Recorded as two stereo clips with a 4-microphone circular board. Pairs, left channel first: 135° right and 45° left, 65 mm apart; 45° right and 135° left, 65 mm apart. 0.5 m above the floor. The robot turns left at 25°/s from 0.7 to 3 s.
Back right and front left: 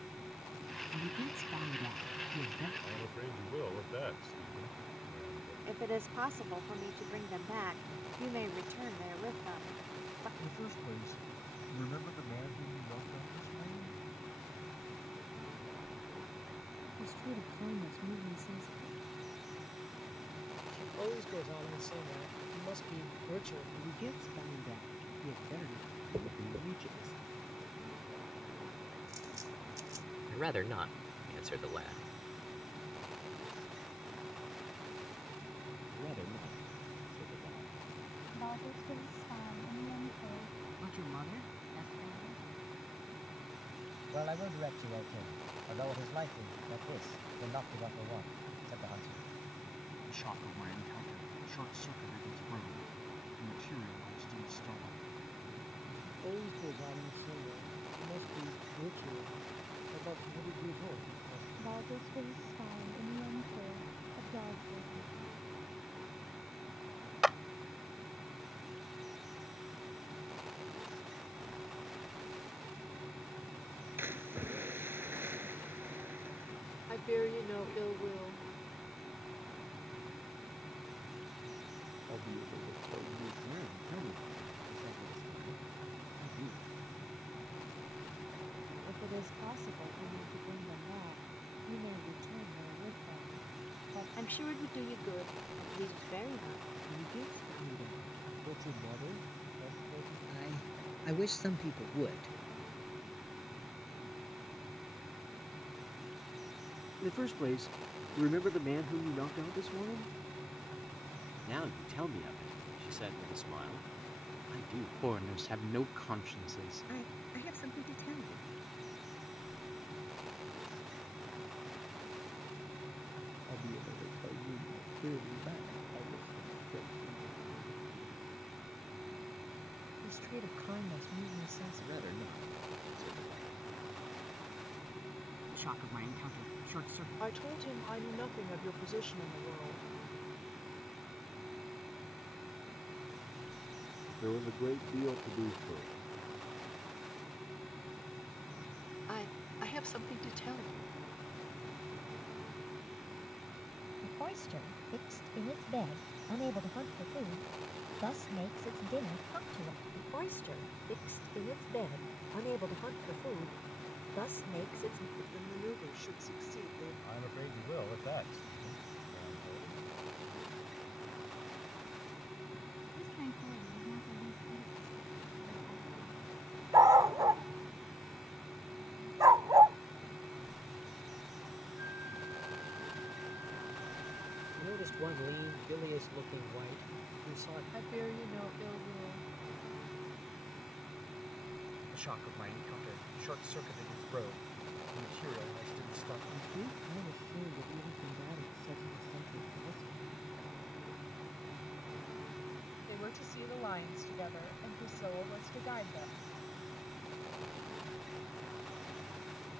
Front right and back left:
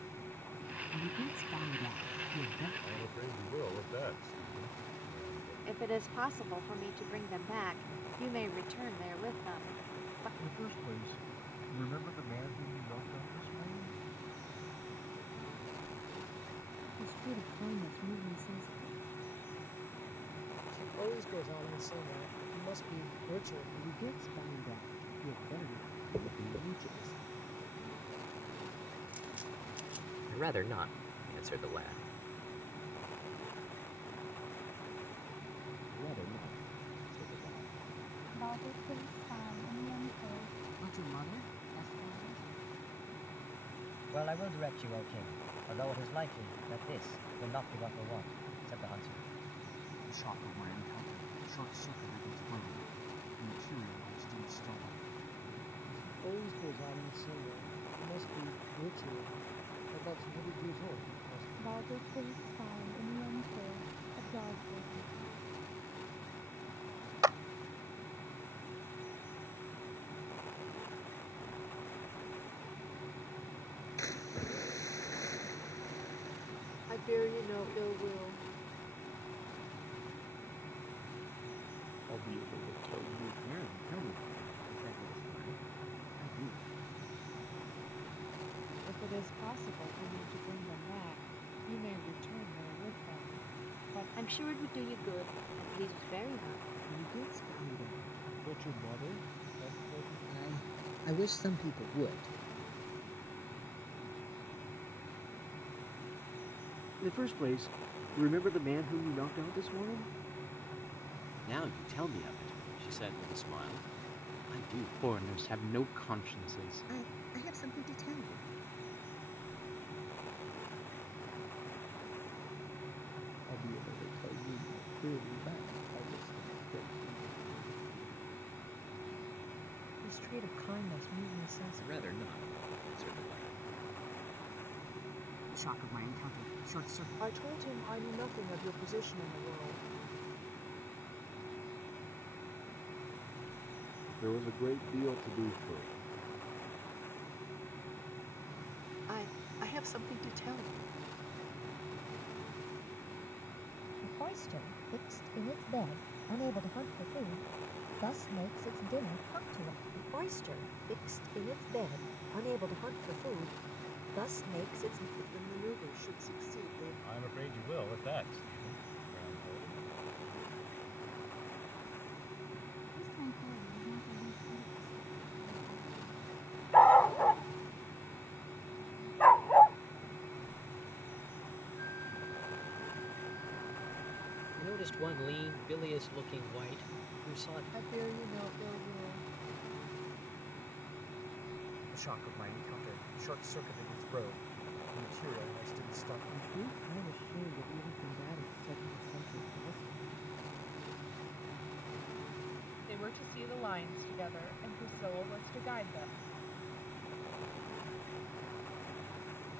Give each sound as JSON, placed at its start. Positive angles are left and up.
{"t": 0.9, "sound": "a woman speaking", "azimuth_deg": 20}
{"t": 2.8, "sound": "a man speaking", "azimuth_deg": -45}
{"t": 5.7, "sound": "a woman speaking", "azimuth_deg": 75}
{"t": 10.4, "sound": "a man speaking", "azimuth_deg": -105}
{"t": 17.0, "sound": "a woman speaking", "azimuth_deg": 80}
{"t": 20.7, "sound": "a man speaking", "azimuth_deg": -60}
{"t": 23.7, "sound": "a woman speaking", "azimuth_deg": -35}
{"t": 26.1, "sound": "a dropped coin", "azimuth_deg": 70}
{"t": 30.3, "sound": "a man speaking", "azimuth_deg": 120}
{"t": 35.9, "sound": "a man speaking", "azimuth_deg": -30}
{"t": 38.3, "sound": "a woman speaking", "azimuth_deg": -105}
{"t": 40.8, "sound": "a man speaking", "azimuth_deg": -25}
{"t": 44.1, "sound": "a man speaking", "azimuth_deg": 30}
{"t": 50.1, "sound": "a man speaking", "azimuth_deg": -55}
{"t": 55.9, "sound": "a man speaking", "azimuth_deg": -10}
{"t": 61.6, "sound": "a woman speaking", "azimuth_deg": 80}
{"t": 67.2, "sound": "a clap", "azimuth_deg": 130}
{"t": 74.0, "sound": "a splash", "azimuth_deg": -10}
{"t": 76.9, "sound": "a woman speaking", "azimuth_deg": -75}
{"t": 82.1, "sound": "a man speaking", "azimuth_deg": 55}
{"t": 83.5, "sound": "a man speaking", "azimuth_deg": 65}
{"t": 88.8, "sound": "a woman speaking", "azimuth_deg": 30}
{"t": 94.2, "sound": "a woman speaking", "azimuth_deg": -90}
{"t": 96.9, "sound": "a woman speaking", "azimuth_deg": -70}
{"t": 98.4, "sound": "a man speaking", "azimuth_deg": 25}
{"t": 100.3, "sound": "a man speaking", "azimuth_deg": -50}
{"t": 107.0, "sound": "a man speaking", "azimuth_deg": 145}
{"t": 111.5, "sound": "a man speaking", "azimuth_deg": 0}
{"t": 115.0, "sound": "a woman speaking", "azimuth_deg": -40}
{"t": 116.9, "sound": "a woman speaking", "azimuth_deg": -80}
{"t": 123.5, "sound": "a man speaking", "azimuth_deg": -20}
{"t": 130.0, "sound": "a woman speaking", "azimuth_deg": 85}
{"t": 131.8, "sound": "a man speaking", "azimuth_deg": 40}
{"t": 135.5, "sound": "a man speaking", "azimuth_deg": 105}
{"t": 137.2, "sound": "a woman speaking", "azimuth_deg": 150}
{"t": 144.1, "sound": "a man speaking", "azimuth_deg": -100}
{"t": 149.1, "sound": "a woman speaking", "azimuth_deg": 160}
{"t": 154.0, "sound": "a woman speaking", "azimuth_deg": -50}
{"t": 159.9, "sound": "a woman speaking", "azimuth_deg": 175}
{"t": 165.2, "sound": "a woman speaking", "azimuth_deg": 135}
{"t": 167.0, "sound": "a man speaking", "azimuth_deg": -115}
{"t": 172.9, "sound": "a woman speaking", "azimuth_deg": -55}
{"t": 176.7, "sound": "a dog barking", "azimuth_deg": 20}
{"t": 181.8, "sound": "a flute", "azimuth_deg": -5}
{"t": 184.6, "sound": "a man speaking", "azimuth_deg": 40}
{"t": 187.7, "sound": "a woman speaking", "azimuth_deg": 110}
{"t": 191.9, "sound": "a man speaking", "azimuth_deg": 115}
{"t": 196.3, "sound": "a man speaking", "azimuth_deg": 10}
{"t": 202.9, "sound": "a woman speaking", "azimuth_deg": -105}